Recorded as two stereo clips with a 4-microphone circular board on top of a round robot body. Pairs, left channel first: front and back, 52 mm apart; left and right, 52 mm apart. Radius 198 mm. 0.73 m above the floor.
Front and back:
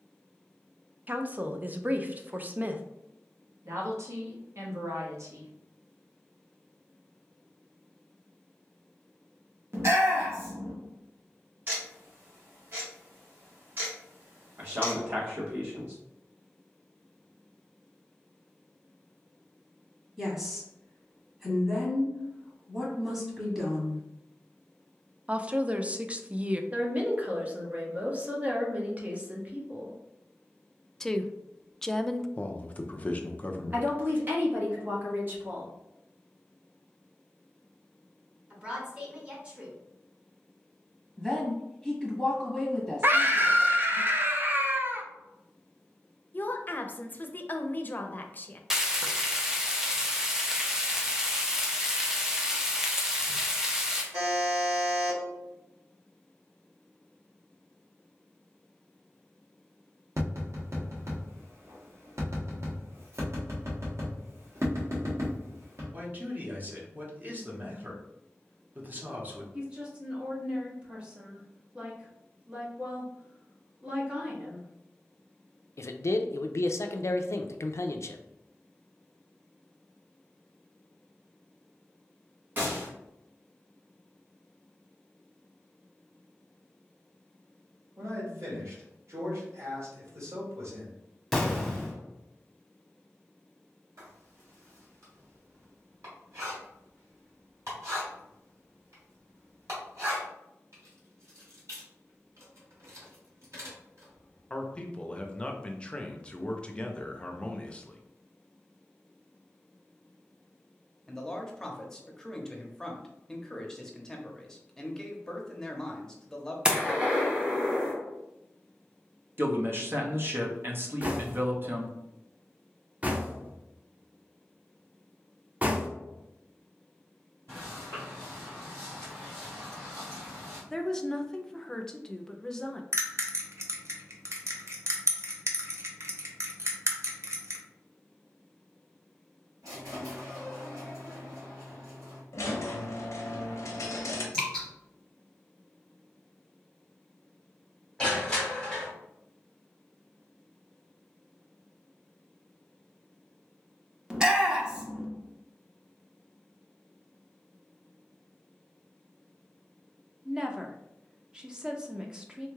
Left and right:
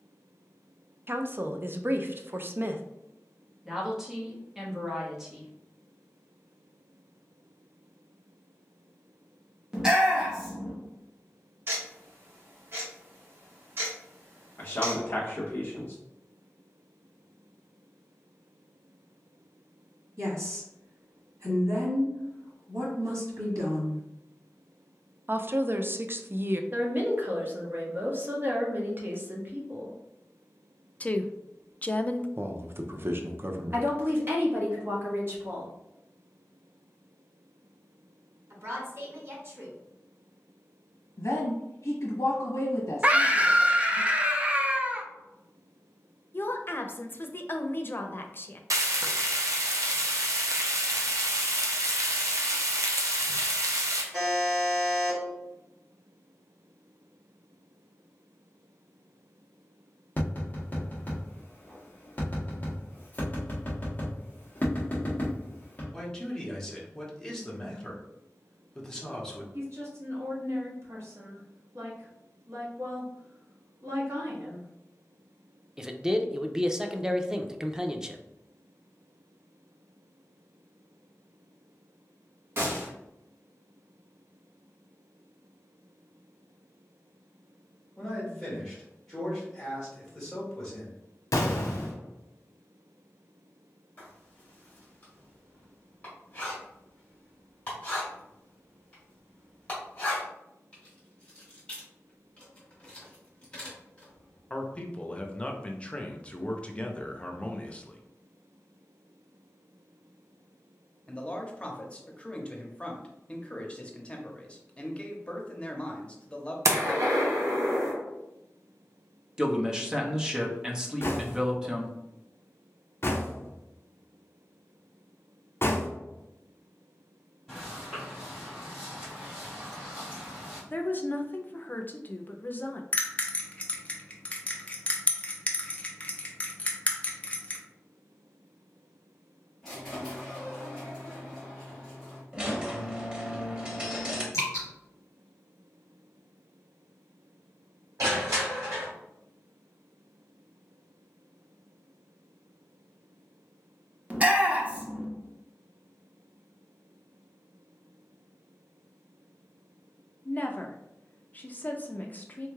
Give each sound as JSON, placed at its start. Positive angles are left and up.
{"t": 1.1, "sound": "a woman speaking", "azimuth_deg": -125, "distance_m": 0.6}
{"t": 3.6, "sound": "a woman speaking", "azimuth_deg": -170, "distance_m": 1.3}
{"t": 9.7, "sound": "a shout", "azimuth_deg": -165, "distance_m": 1.1}
{"t": 11.7, "sound": "ticking", "azimuth_deg": -130, "distance_m": 1.4}
{"t": 14.6, "sound": "a man speaking", "azimuth_deg": 140, "distance_m": 1.0}
{"t": 20.2, "sound": "a woman speaking", "azimuth_deg": -100, "distance_m": 1.9}
{"t": 25.3, "sound": "a woman speaking", "azimuth_deg": -120, "distance_m": 0.5}
{"t": 26.7, "sound": "a woman speaking", "azimuth_deg": -125, "distance_m": 1.1}
{"t": 31.0, "sound": "a woman speaking", "azimuth_deg": 75, "distance_m": 0.5}
{"t": 32.4, "sound": "a man speaking", "azimuth_deg": -60, "distance_m": 0.6}
{"t": 33.7, "sound": "a woman speaking", "azimuth_deg": -130, "distance_m": 1.3}
{"t": 38.5, "sound": "a woman speaking", "azimuth_deg": -115, "distance_m": 1.8}
{"t": 41.2, "sound": "a woman speaking", "azimuth_deg": 95, "distance_m": 1.0}
{"t": 43.0, "sound": "a scream", "azimuth_deg": -145, "distance_m": 0.7}
{"t": 46.3, "sound": "a woman speaking", "azimuth_deg": 50, "distance_m": 0.6}
{"t": 48.7, "sound": "frying", "azimuth_deg": -100, "distance_m": 0.6}
{"t": 54.1, "sound": "a buzzer", "azimuth_deg": -165, "distance_m": 1.3}
{"t": 60.2, "sound": "tapping", "azimuth_deg": 150, "distance_m": 0.9}
{"t": 65.9, "sound": "a man speaking", "azimuth_deg": 160, "distance_m": 1.2}
{"t": 69.5, "sound": "a woman speaking", "azimuth_deg": -110, "distance_m": 1.6}
{"t": 75.8, "sound": "a man speaking", "azimuth_deg": -15, "distance_m": 0.6}
{"t": 82.6, "sound": "a gunshot", "azimuth_deg": -130, "distance_m": 1.4}
{"t": 88.0, "sound": "a man speaking", "azimuth_deg": 175, "distance_m": 1.9}
{"t": 91.3, "sound": "an explosion", "azimuth_deg": 90, "distance_m": 0.8}
{"t": 94.0, "sound": "writing", "azimuth_deg": 150, "distance_m": 1.5}
{"t": 100.7, "sound": "keys jangling", "azimuth_deg": 160, "distance_m": 1.6}
{"t": 104.5, "sound": "a man speaking", "azimuth_deg": 50, "distance_m": 0.8}
{"t": 111.1, "sound": "a man speaking", "azimuth_deg": 65, "distance_m": 1.0}
{"t": 116.7, "sound": "a gunshot", "azimuth_deg": -105, "distance_m": 0.6}
{"t": 119.4, "sound": "a man speaking", "azimuth_deg": -160, "distance_m": 0.9}
{"t": 121.0, "sound": "knocking", "azimuth_deg": 125, "distance_m": 0.8}
{"t": 127.5, "sound": "footsteps", "azimuth_deg": 175, "distance_m": 0.8}
{"t": 130.7, "sound": "a woman speaking", "azimuth_deg": 75, "distance_m": 0.7}
{"t": 132.9, "sound": "a bell", "azimuth_deg": 155, "distance_m": 0.7}
{"t": 139.6, "sound": "a squeak", "azimuth_deg": 175, "distance_m": 1.4}
{"t": 142.3, "sound": "a squeak", "azimuth_deg": -20, "distance_m": 0.9}
{"t": 144.3, "sound": "dripping", "azimuth_deg": 90, "distance_m": 0.8}
{"t": 148.0, "sound": "crushing", "azimuth_deg": -75, "distance_m": 1.1}
{"t": 154.1, "sound": "a shout", "azimuth_deg": -115, "distance_m": 1.1}
{"t": 160.2, "sound": "a woman speaking", "azimuth_deg": 115, "distance_m": 0.6}